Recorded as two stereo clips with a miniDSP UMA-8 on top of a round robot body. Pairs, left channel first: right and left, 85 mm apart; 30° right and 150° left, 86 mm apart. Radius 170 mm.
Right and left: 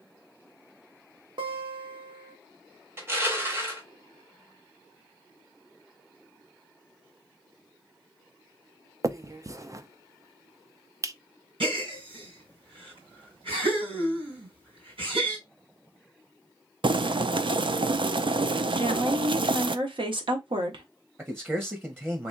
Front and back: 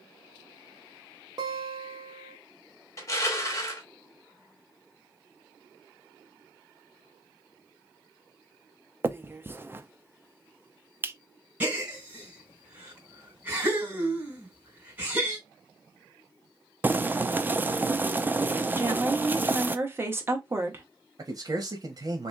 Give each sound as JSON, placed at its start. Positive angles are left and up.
{"t": 1.4, "sound": "a guitar", "azimuth_deg": 115, "distance_m": 1.7}
{"t": 3.0, "sound": "crushing", "azimuth_deg": 25, "distance_m": 0.9}
{"t": 9.0, "sound": "a finger snap", "azimuth_deg": 105, "distance_m": 0.8}
{"t": 11.6, "sound": "a gasp", "azimuth_deg": 80, "distance_m": 3.0}
{"t": 16.8, "sound": "boiling", "azimuth_deg": 85, "distance_m": 0.6}
{"t": 18.8, "sound": "a woman speaking", "azimuth_deg": 90, "distance_m": 1.4}
{"t": 21.2, "sound": "a man speaking", "azimuth_deg": 150, "distance_m": 1.5}